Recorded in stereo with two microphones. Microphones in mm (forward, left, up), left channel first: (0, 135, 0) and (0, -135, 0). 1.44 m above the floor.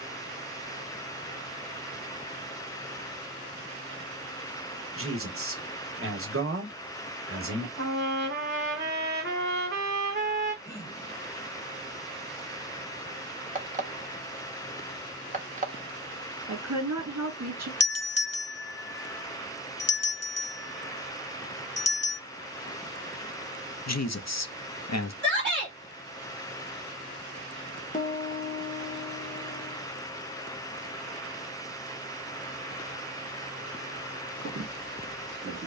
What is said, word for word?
Jesus, as God, as in I could not help reaching. Jesus, as stop it!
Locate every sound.
5.0 s a man speaking: 55° right (ahead or behind), 1.3 m
7.8 s a trumpet: 40° right (ahead or behind), 1.9 m
10.6 s throat clearing: 10° left (ahead or behind), 1.1 m
13.6 s an alarm clock: 30° right (ahead or behind), 1.0 m
16.5 s a woman speaking: 70° right (ahead or behind), 1.8 m
17.8 s a doorbell: 65° left (ahead or behind), 0.6 m
23.9 s a man speaking: 75° left (ahead or behind), 0.6 m
25.2 s a shout: 40° right (ahead or behind), 1.8 m
27.9 s a piano: 30° left (ahead or behind), 0.6 m
34.4 s a squeak: 45° right (ahead or behind), 2.5 m